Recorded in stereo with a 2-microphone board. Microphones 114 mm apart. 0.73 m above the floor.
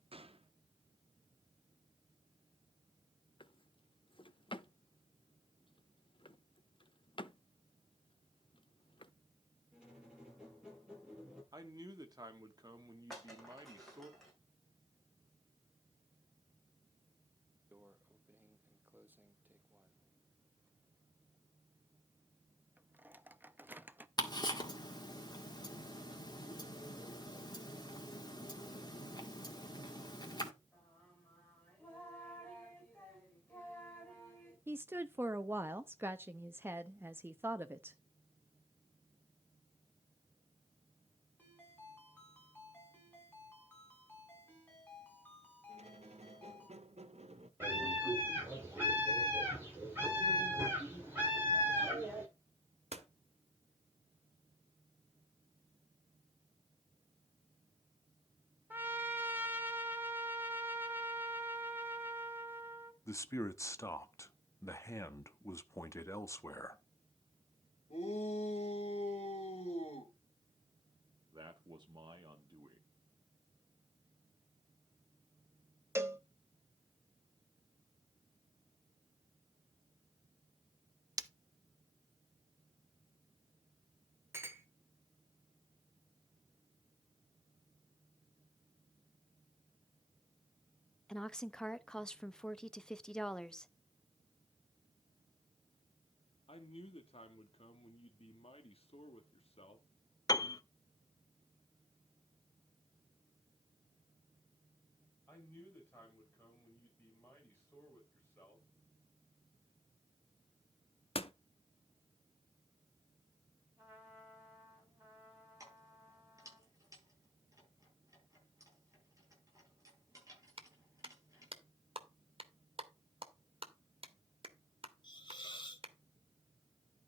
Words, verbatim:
I knew the time would come when you'd be mighty sore. Door opening and closing, take one. He stood for a while, scratching his head as he thought of it. The spirit stopped. The hand was pointed elsewhere. Ooh! That was my undoing. An oxen cart cost from forty to fifty dollars. I knew the time would come when you'd be mighty sore with yourself. I knew the time would come when you'd be mighty sore with yourself.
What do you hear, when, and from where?
0.1 s a gunshot: 55° right (ahead or behind), 0.8 m
3.4 s a drawer: 45° left (ahead or behind), 0.5 m
9.7 s a squeak: 5° right (ahead or behind), 7 m
11.5 s a man speaking: 35° right (ahead or behind), 1.5 m
13.1 s breaking glass: 5° left (ahead or behind), 4.5 m
17.7 s a microwave: 15° right (ahead or behind), 0.6 m
24.2 s ticking: 40° left (ahead or behind), 1.7 m
30.7 s singing: 10° left (ahead or behind), 5 m
34.7 s a woman speaking: 20° right (ahead or behind), 0.6 m
41.4 s a ringtone: 15° left (ahead or behind), 4.5 m
45.7 s a squeak: 70° right (ahead or behind), 0.9 m
47.6 s a scream: 20° right (ahead or behind), 6.5 m
52.9 s a door slam: 70° right (ahead or behind), 1.4 m
58.7 s a trumpet: 15° right (ahead or behind), 1.4 m
63.0 s a man speaking: 25° left (ahead or behind), 0.8 m
67.9 s a shout: 70° left (ahead or behind), 2.5 m
71.3 s a man speaking: 40° right (ahead or behind), 1.0 m
76.0 s a cowbell: 20° right (ahead or behind), 0.8 m
81.2 s breaking glass: 35° right (ahead or behind), 0.7 m
84.3 s a clink: 20° right (ahead or behind), 1.3 m
91.1 s a woman speaking: 5° left (ahead or behind), 0.6 m
96.5 s a man speaking: 60° left (ahead or behind), 1.3 m
100.3 s a piano: 35° left (ahead or behind), 0.6 m
105.3 s a man speaking: 15° left (ahead or behind), 5 m
111.2 s a door slam: 55° left (ahead or behind), 0.8 m
113.8 s a trumpet: 20° right (ahead or behind), 5 m
115.6 s keys jangling: 25° right (ahead or behind), 8 m
120.6 s a clap: 55° right (ahead or behind), 1.4 m
125.0 s a hiss: 45° left (ahead or behind), 1.2 m